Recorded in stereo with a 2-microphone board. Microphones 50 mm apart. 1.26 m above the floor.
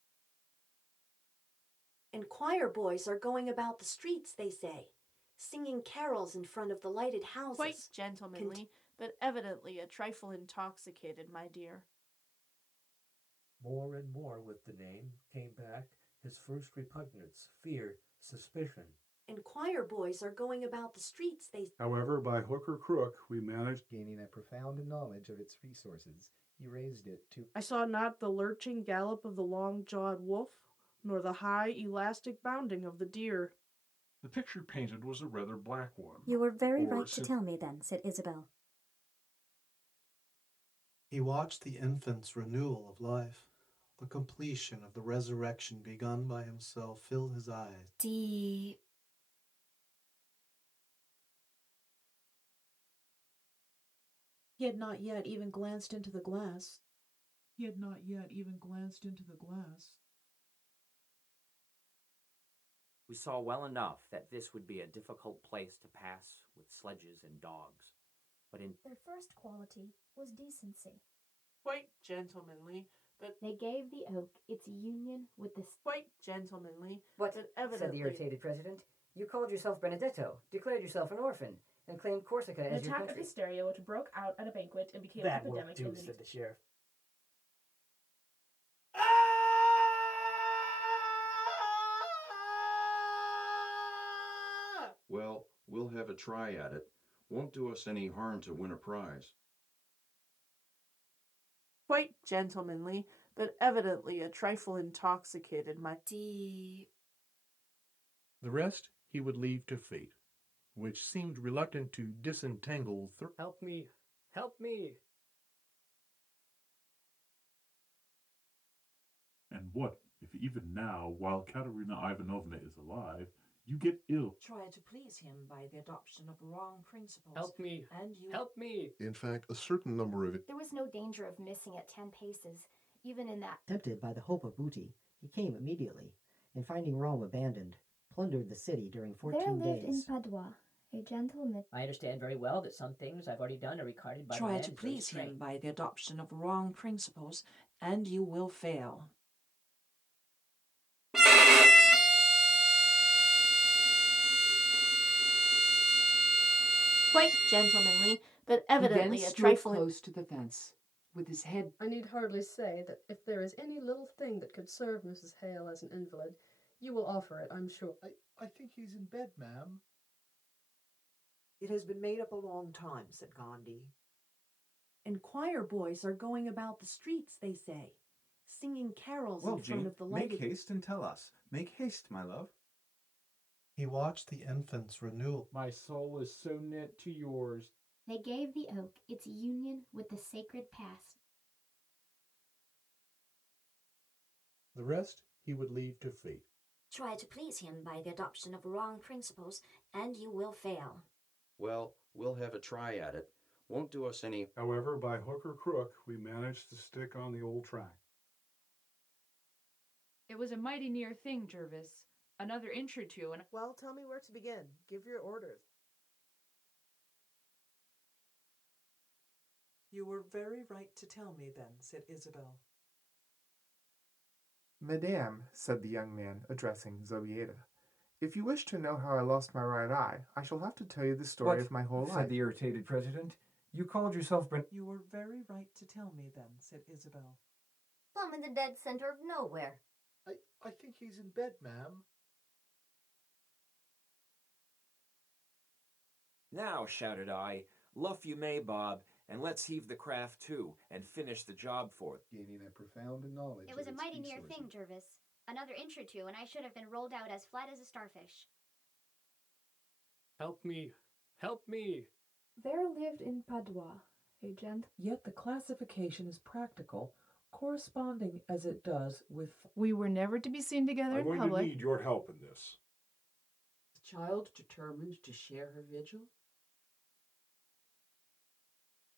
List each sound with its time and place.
2.1 s a woman speaking: 5° right (ahead or behind), 1.4 m
7.6 s a woman speaking: 10° left (ahead or behind), 0.5 m
13.6 s a man speaking: 60° right (ahead or behind), 1.0 m
19.3 s a woman speaking: 5° right (ahead or behind), 1.4 m
21.8 s a man speaking: 70° right (ahead or behind), 0.7 m
23.9 s a man speaking: 25° left (ahead or behind), 0.9 m
27.6 s a woman speaking: 5° left (ahead or behind), 0.6 m
34.2 s a man speaking: 20° left (ahead or behind), 0.8 m
36.3 s a woman speaking: 75° right (ahead or behind), 0.6 m
41.1 s a man speaking: centre (ahead or behind), 1.3 m
48.0 s a woman speaking: 10° right (ahead or behind), 1.7 m
54.6 s a woman speaking: 5° right (ahead or behind), 1.5 m
57.6 s a woman speaking: 15° right (ahead or behind), 1.7 m
63.1 s a man speaking: 40° right (ahead or behind), 0.5 m
68.8 s a woman speaking: 70° right (ahead or behind), 1.2 m
71.7 s a woman speaking: centre (ahead or behind), 1.5 m
73.4 s a woman speaking: 25° left (ahead or behind), 0.6 m
75.8 s a woman speaking: 55° left (ahead or behind), 1.0 m
77.2 s a man speaking: 55° right (ahead or behind), 0.9 m
82.7 s a woman speaking: 50° right (ahead or behind), 1.0 m
85.2 s a man speaking: 65° right (ahead or behind), 1.0 m
88.9 s a scream: 15° left (ahead or behind), 1.1 m
95.1 s a man speaking: 15° right (ahead or behind), 1.6 m
101.9 s a woman speaking: 60° right (ahead or behind), 0.6 m
106.1 s a woman speaking: 10° right (ahead or behind), 1.6 m
108.4 s a man speaking: 35° right (ahead or behind), 0.5 m
113.4 s a man speaking: 60° right (ahead or behind), 0.7 m
119.5 s a man speaking: 15° right (ahead or behind), 1.7 m
124.4 s a woman speaking: 20° left (ahead or behind), 1.3 m
127.3 s a man speaking: 5° left (ahead or behind), 1.2 m
129.0 s a man speaking: 5° left (ahead or behind), 0.5 m
130.5 s a woman speaking: 25° left (ahead or behind), 1.2 m
133.7 s a man speaking: 45° right (ahead or behind), 1.1 m
139.2 s a woman speaking: 50° left (ahead or behind), 1.5 m
141.7 s a man speaking: 70° left (ahead or behind), 0.9 m
144.3 s a woman speaking: 5° left (ahead or behind), 0.9 m
151.1 s a violin: 5° right (ahead or behind), 0.9 m
157.1 s a woman speaking: 10° left (ahead or behind), 1.0 m
158.8 s a woman speaking: 15° left (ahead or behind), 0.9 m
161.8 s a woman speaking: 80° left, 0.9 m
168.0 s a man speaking: 10° right (ahead or behind), 1.6 m
171.6 s a woman speaking: 30° left (ahead or behind), 1.2 m
175.1 s a woman speaking: 35° right (ahead or behind), 1.1 m
179.4 s a man speaking: 55° left (ahead or behind), 1.2 m
183.8 s a man speaking: 20° left (ahead or behind), 1.0 m
185.5 s a woman speaking: 25° right (ahead or behind), 0.8 m
188.1 s a woman speaking: 15° right (ahead or behind), 1.7 m
194.8 s a man speaking: 80° right, 1.1 m
196.9 s a woman speaking: 5° right (ahead or behind), 1.5 m
201.6 s a man speaking: 10° left (ahead or behind), 0.7 m
204.6 s a man speaking: 45° left (ahead or behind), 1.2 m
210.3 s a woman speaking: 15° left (ahead or behind), 0.9 m
213.5 s a woman speaking: 80° left, 0.7 m
219.9 s a woman speaking: 5° right (ahead or behind), 1.3 m
224.8 s a man speaking: 60° right (ahead or behind), 0.7 m
231.4 s a man speaking: 45° right (ahead or behind), 1.1 m
234.7 s a woman speaking: 20° right (ahead or behind), 1.3 m
238.2 s a woman speaking: 60° right (ahead or behind), 0.9 m
240.3 s a man speaking: 5° right (ahead or behind), 1.3 m
246.5 s a man speaking: 45° right (ahead or behind), 0.6 m
252.3 s a man speaking: 10° left (ahead or behind), 1.4 m
253.7 s a woman speaking: 15° right (ahead or behind), 1.0 m
260.4 s a man speaking: centre (ahead or behind), 0.6 m
262.6 s a woman speaking: 20° right (ahead or behind), 0.9 m
265.0 s a woman speaking: 20° right (ahead or behind), 1.3 m
269.8 s a woman speaking: 5° right (ahead or behind), 0.6 m
271.1 s a man speaking: 35° left (ahead or behind), 1.2 m
273.9 s a woman speaking: 20° left (ahead or behind), 1.2 m